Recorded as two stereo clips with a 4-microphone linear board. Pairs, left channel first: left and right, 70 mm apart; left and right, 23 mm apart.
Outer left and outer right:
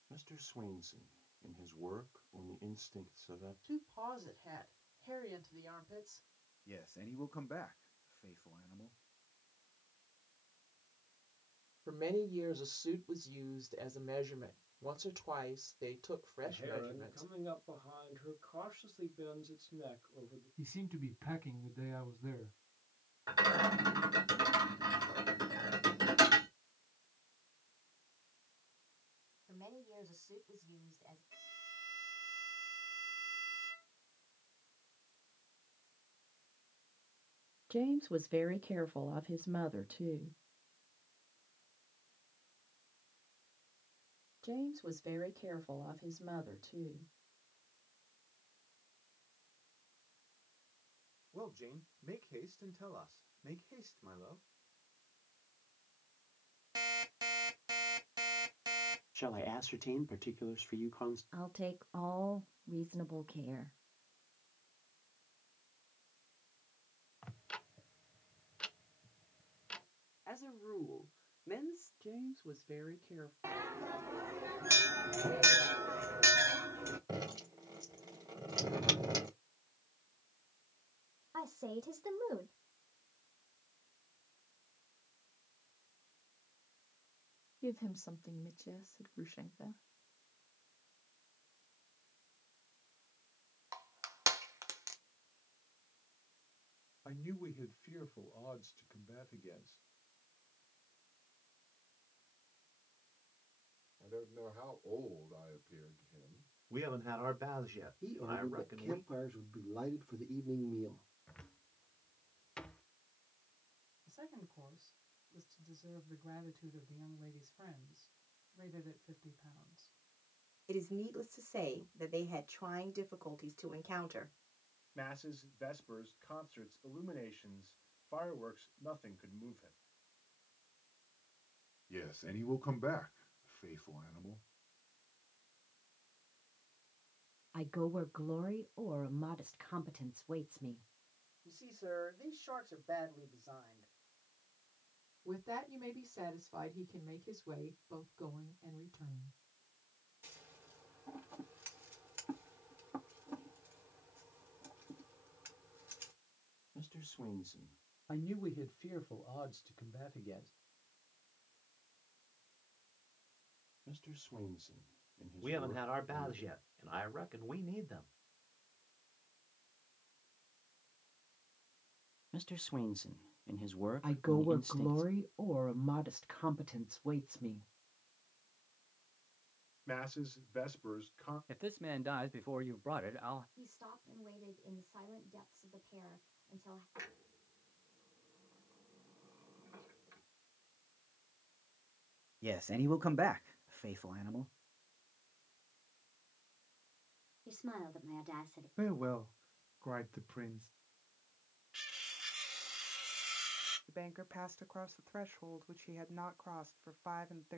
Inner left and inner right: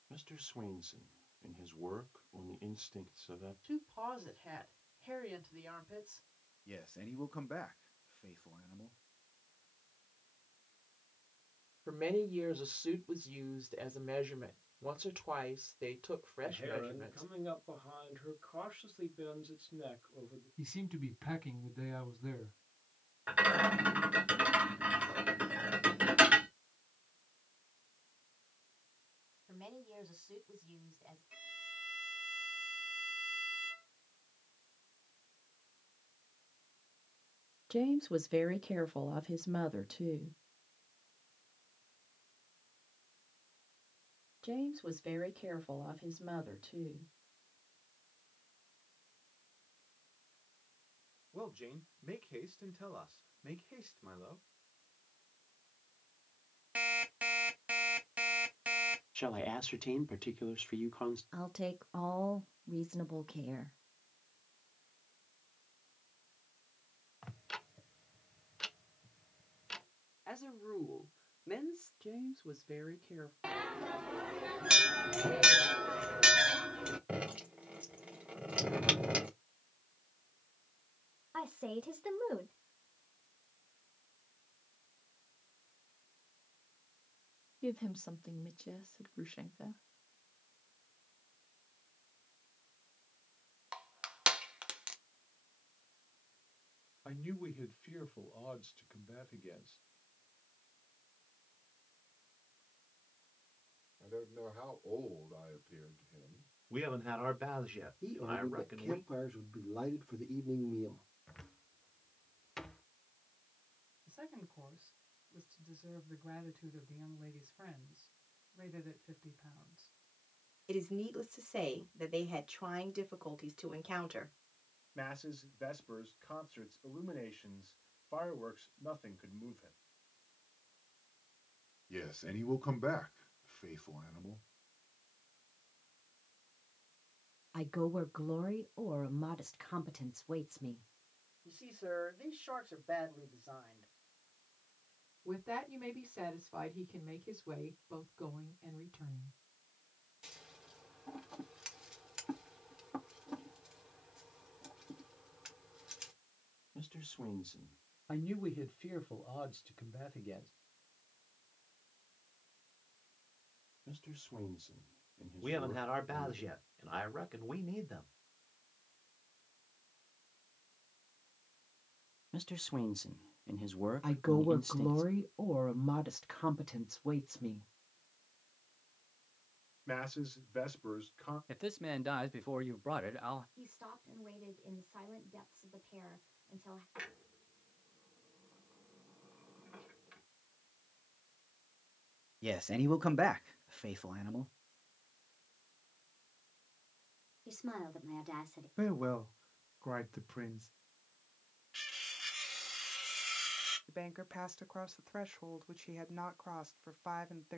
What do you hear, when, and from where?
0.1 s a man speaking: 45° right (ahead or behind), 1.6 m
3.6 s a woman speaking: 70° right (ahead or behind), 2.5 m
6.7 s a man speaking: 35° left (ahead or behind), 0.9 m
11.9 s a woman speaking: 75° right (ahead or behind), 2.0 m
16.4 s a man speaking: 75° right (ahead or behind), 3.5 m
20.6 s a man speaking: 35° right (ahead or behind), 3 m
23.3 s a rattle: 75° right (ahead or behind), 1.6 m
29.5 s a woman speaking: 50° right (ahead or behind), 4 m
31.3 s a violin: 55° right (ahead or behind), 1.9 m
37.7 s a woman speaking: 25° right (ahead or behind), 0.8 m
44.4 s a woman speaking: 55° right (ahead or behind), 1.9 m
51.3 s a man speaking: 50° right (ahead or behind), 2.5 m
56.8 s an alarm clock: 90° right, 1.7 m
59.1 s a woman speaking: 45° left (ahead or behind), 1.0 m
61.3 s a woman speaking: 25° right (ahead or behind), 0.6 m
67.2 s ticking: 15° left (ahead or behind), 0.6 m
70.3 s a woman speaking: 35° left (ahead or behind), 1.5 m
72.0 s a woman speaking: 30° right (ahead or behind), 1.6 m
73.4 s a bell: 40° right (ahead or behind), 0.7 m
77.1 s dripping: 75° right (ahead or behind), 3.5 m
81.3 s a woman speaking: 65° right (ahead or behind), 1.9 m
87.6 s a woman speaking: 40° left (ahead or behind), 0.8 m
93.7 s crushing: 50° right (ahead or behind), 1.0 m
97.0 s a man speaking: 45° left (ahead or behind), 1.4 m
104.0 s a man speaking: 45° right (ahead or behind), 2.5 m
106.7 s a man speaking: 55° right (ahead or behind), 1.9 m
108.0 s a man speaking: 15° right (ahead or behind), 2 m
111.3 s a cupboard door: 10° left (ahead or behind), 0.6 m
114.1 s a woman speaking: 75° right (ahead or behind), 3 m
120.7 s a woman speaking: 45° right (ahead or behind), 2.5 m
125.0 s a man speaking: 15° left (ahead or behind), 1.3 m
131.9 s a man speaking: 25° left (ahead or behind), 1.4 m
137.5 s a woman speaking: 20° right (ahead or behind), 0.7 m
141.4 s a man speaking: 65° right (ahead or behind), 3.5 m
145.2 s a woman speaking: 65° right (ahead or behind), 2.5 m
150.2 s scissors: 35° right (ahead or behind), 2.5 m
156.8 s a man speaking: 35° left (ahead or behind), 1.4 m
158.1 s a man speaking: 60° left (ahead or behind), 1.3 m
163.9 s a man speaking: 10° right (ahead or behind), 1.8 m
165.4 s a man speaking: 20° right (ahead or behind), 1.9 m
172.3 s a man speaking: 15° left (ahead or behind), 0.7 m
174.0 s a woman speaking: 20° right (ahead or behind), 0.9 m
179.9 s a man speaking: 10° left (ahead or behind), 1.7 m
181.5 s a man speaking: 30° right (ahead or behind), 0.6 m
183.6 s a woman speaking: 70° right (ahead or behind), 3 m
186.9 s a clunk: 50° right (ahead or behind), 2 m
192.4 s a man speaking: 35° right (ahead or behind), 0.7 m
197.5 s a woman speaking: 20° right (ahead or behind), 2 m
198.8 s a man speaking: 20° right (ahead or behind), 0.9 m
201.7 s cutlery clinking: 10° right (ahead or behind), 2 m
203.9 s a woman speaking: 30° right (ahead or behind), 0.7 m